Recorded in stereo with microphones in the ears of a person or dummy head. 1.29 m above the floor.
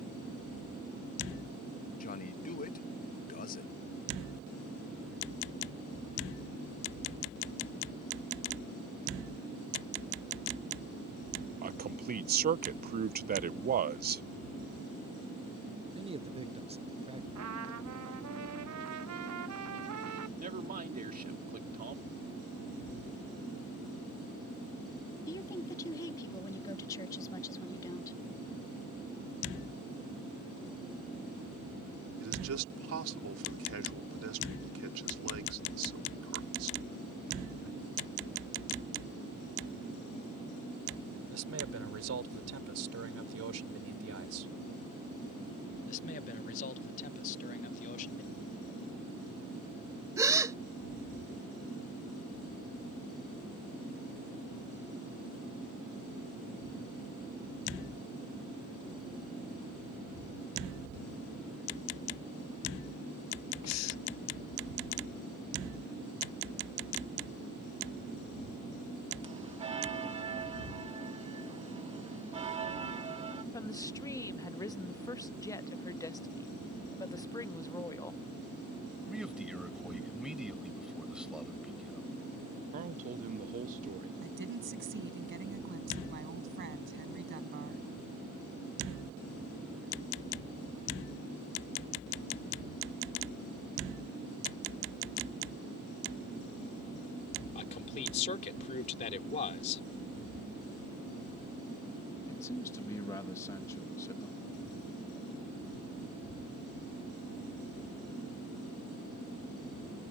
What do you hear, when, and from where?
2.0 s a man speaking: 45° left (ahead or behind)
11.6 s a man speaking: 40° right (ahead or behind)
15.9 s a man speaking: 20° right (ahead or behind)
17.4 s a trumpet: 80° right
20.4 s a man speaking: 40° right (ahead or behind)
25.3 s a woman speaking: 20° left (ahead or behind)
32.2 s a man speaking: 75° right (ahead or behind)
41.3 s a man speaking: 80° right
45.9 s a man speaking: 40° left (ahead or behind)
50.2 s a gasp: 15° right (ahead or behind)
63.6 s breathing: 80° left
69.2 s a bell: 30° right (ahead or behind)
73.5 s a woman speaking: 20° left (ahead or behind)
79.1 s a man speaking: 5° right (ahead or behind)
82.7 s a man speaking: 40° right (ahead or behind)
84.2 s a woman speaking: 55° right (ahead or behind)
97.5 s a man speaking: 35° left (ahead or behind)
102.3 s a man speaking: 20° left (ahead or behind)